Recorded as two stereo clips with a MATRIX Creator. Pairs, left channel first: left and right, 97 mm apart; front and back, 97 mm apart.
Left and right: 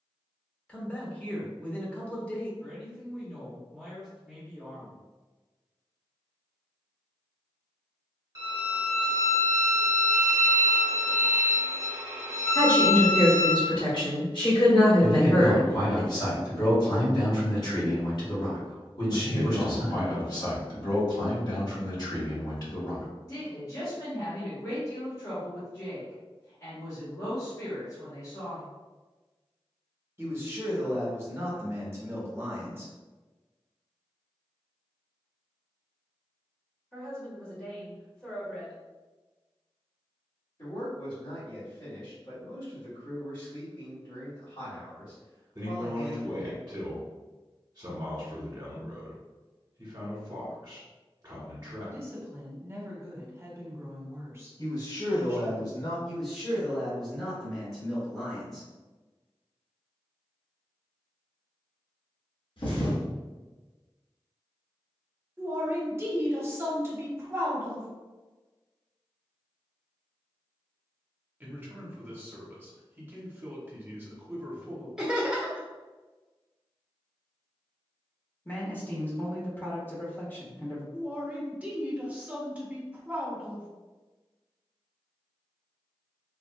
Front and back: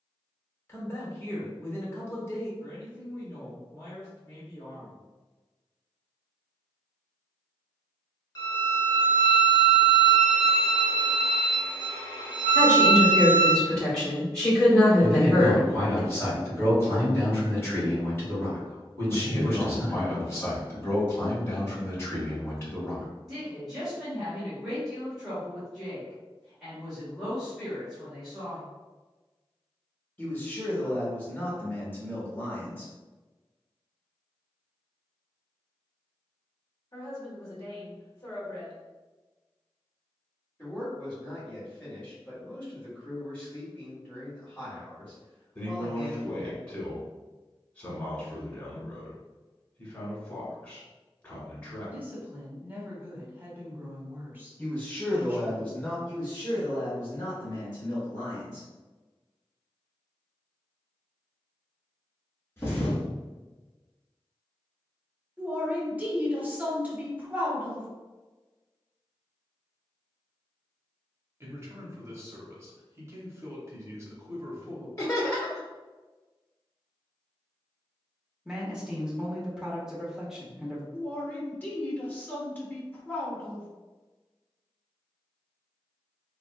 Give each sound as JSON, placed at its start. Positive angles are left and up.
{"t": 0.7, "sound": "a man speaking", "azimuth_deg": 30, "distance_m": 0.8}
{"t": 2.6, "sound": "a man speaking", "azimuth_deg": 15, "distance_m": 1.0}
{"t": 8.3, "sound": "a violin", "azimuth_deg": -40, "distance_m": 1.0}
{"t": 12.6, "sound": "a woman speaking", "azimuth_deg": 80, "distance_m": 1.9}
{"t": 15.0, "sound": "a man speaking", "azimuth_deg": 60, "distance_m": 1.9}
{"t": 19.1, "sound": "a man speaking", "azimuth_deg": 60, "distance_m": 1.3}
{"t": 23.3, "sound": "a woman speaking", "azimuth_deg": 95, "distance_m": 1.2}
{"t": 30.2, "sound": "a man speaking", "azimuth_deg": -50, "distance_m": 0.9}
{"t": 36.9, "sound": "a woman speaking", "azimuth_deg": 15, "distance_m": 1.2}
{"t": 40.6, "sound": "a man speaking", "azimuth_deg": 70, "distance_m": 1.9}
{"t": 45.5, "sound": "a man speaking", "azimuth_deg": -55, "distance_m": 1.1}
{"t": 51.9, "sound": "a woman speaking", "azimuth_deg": -130, "distance_m": 0.8}
{"t": 54.6, "sound": "a man speaking", "azimuth_deg": 70, "distance_m": 1.0}
{"t": 56.1, "sound": "a man speaking", "azimuth_deg": 10, "distance_m": 1.5}
{"t": 62.6, "sound": "a thud", "azimuth_deg": 65, "distance_m": 1.3}
{"t": 65.4, "sound": "a man speaking", "azimuth_deg": -125, "distance_m": 0.9}
{"t": 71.4, "sound": "a man speaking", "azimuth_deg": -145, "distance_m": 0.9}
{"t": 75.0, "sound": "laughter", "azimuth_deg": -15, "distance_m": 1.1}
{"t": 78.5, "sound": "a man speaking", "azimuth_deg": 105, "distance_m": 0.8}
{"t": 80.9, "sound": "a man speaking", "azimuth_deg": -35, "distance_m": 0.8}